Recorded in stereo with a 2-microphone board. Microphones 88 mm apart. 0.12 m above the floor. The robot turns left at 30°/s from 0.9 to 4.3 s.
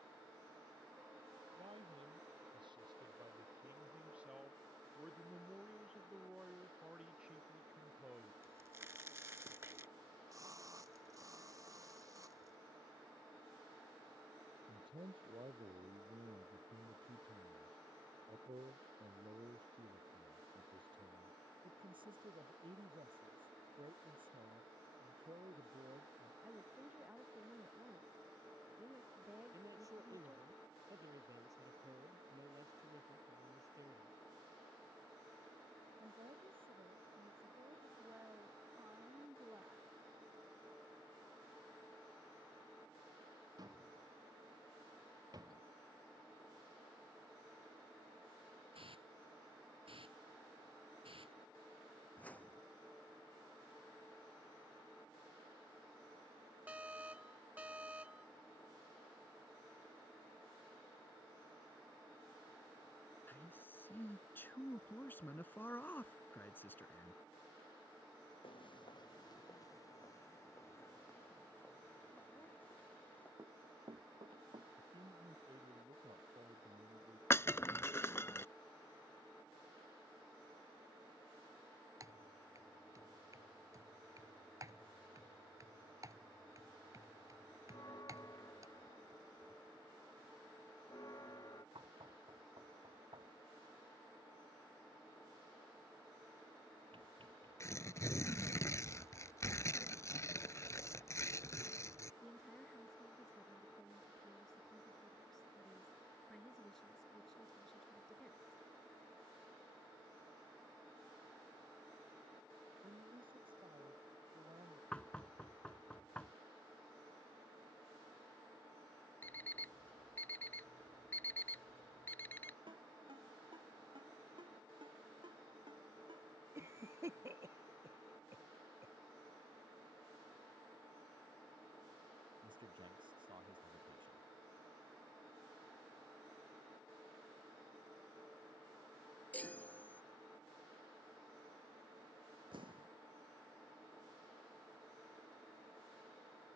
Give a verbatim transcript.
By him, assisted by the king himself, were the memorials of the royal party chiefly composed. Intense rivalry reigned between the two towns. Upper and Lower Steilacoom at this time. It consisted of eighty vessels, great and small, and carried aboard an In that short interval, other events had occurred, no less terrific or mysterious. And there be sure, and it's a very well, I'm glad. I see two horsemen afar off, cried Sister Anne. A few moments later, the lookout followed them immediately. The entire household was governed according to Pierre's supposed orders, that is, by his wishes, which Natasha tried to guess. When the lease expired, the landlord... Mister Jenks saw his hesitation.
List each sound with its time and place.
1.6 s a man speaking: 90° right; by 8.3 s 170° right
8.4 s a crack: 30° right (ahead or behind)
10.0 s a splash: 35° right (ahead or behind)
14.7 s a man speaking: 65° right (ahead or behind)
21.6 s a man speaking: 65° right (ahead or behind)
26.4 s a woman speaking: 20° right (ahead or behind)
29.5 s a man speaking: 40° right (ahead or behind)
36.0 s a woman speaking: 75° right (ahead or behind)
38.0 s a woman speaking: 30° right (ahead or behind)
43.6 s a door slam: 45° right (ahead or behind)
48.7 s a hiss: 80° right
52.2 s a whoosh: 15° left (ahead or behind)
56.7 s an alarm: 15° right (ahead or behind)
63.3 s a man speaking: 25° left (ahead or behind)
68.4 s footsteps: 70° left (ahead or behind); by 73.3 s 20° left (ahead or behind)
73.4 s running footsteps: 45° right (ahead or behind); by 74.7 s 80° right
74.8 s a man speaking: 60° right (ahead or behind)
77.3 s breaking glass: 30° left (ahead or behind)
82.0 s typing on a keyboard: 40° right (ahead or behind)
87.7 s a bell: 45° left (ahead or behind)
91.8 s knocking: 70° right (ahead or behind)
97.6 s tearing paper: 35° left (ahead or behind)
102.2 s a woman speaking: 5° left (ahead or behind)
112.8 s a woman speaking: 70° right (ahead or behind)
114.9 s knocking: 15° left (ahead or behind)
119.2 s an alarm clock: 20° left (ahead or behind)
122.7 s a ringtone: 60° right (ahead or behind)
126.5 s a cough: 30° right (ahead or behind)
132.4 s a man speaking: 60° right (ahead or behind)
139.3 s a chime: 20° left (ahead or behind)
142.5 s an explosion: 65° right (ahead or behind)